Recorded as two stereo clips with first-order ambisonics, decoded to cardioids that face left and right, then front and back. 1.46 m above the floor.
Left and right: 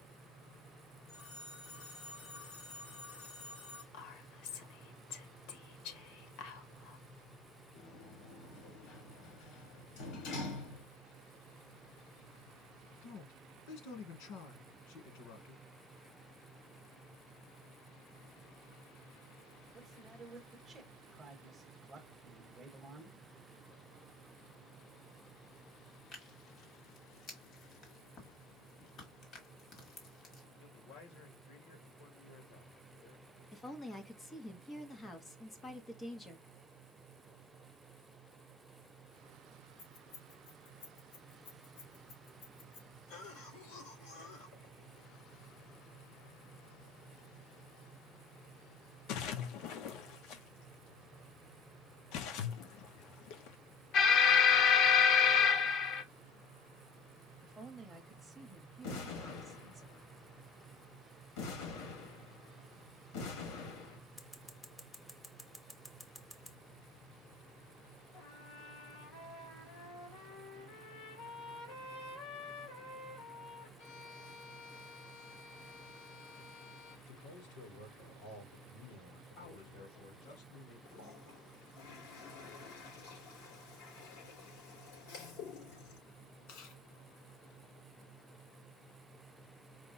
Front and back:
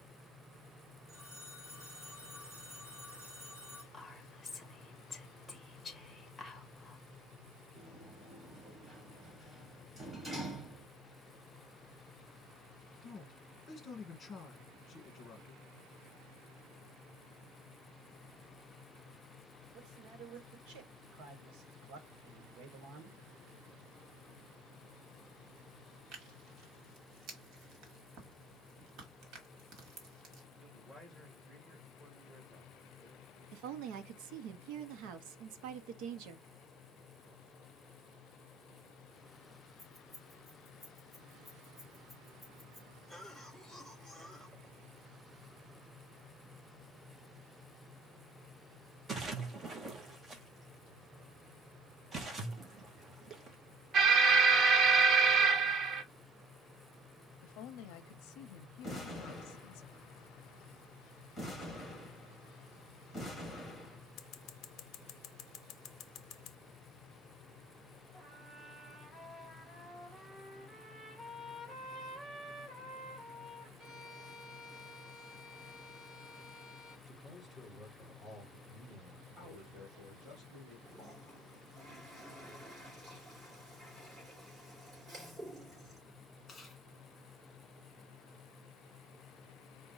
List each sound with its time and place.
1.1 s a phone ringing: 125° left, 1.8 m
3.9 s whispering: 85° left, 1.4 m
7.8 s a sliding door: 105° left, 4 m
13.0 s a man speaking: 70° left, 1.5 m
19.7 s a man speaking: 165° right, 1.2 m
26.1 s tearing paper: 140° left, 1.6 m
30.6 s a man speaking: 95° left, 2 m
33.5 s a woman speaking: 165° left, 0.8 m
39.8 s keys jangling: 95° left, 3 m
43.1 s a cough: 100° left, 3.5 m
49.1 s a splash: 115° left, 0.9 m
53.9 s an alarm: 130° left, 0.8 m
57.4 s a woman speaking: 5° right, 0.6 m
58.8 s an explosion: 90° left, 2 m
64.2 s scissors: 5° left, 0.6 m
68.1 s a trumpet: 80° left, 2.5 m
73.8 s a violin: 115° left, 1.9 m
77.1 s a man speaking: 85° left, 3.5 m
79.4 s a man speaking: 95° left, 3 m
80.8 s a toilet flushing: 110° left, 3.5 m
86.5 s chewing: 80° left, 2.0 m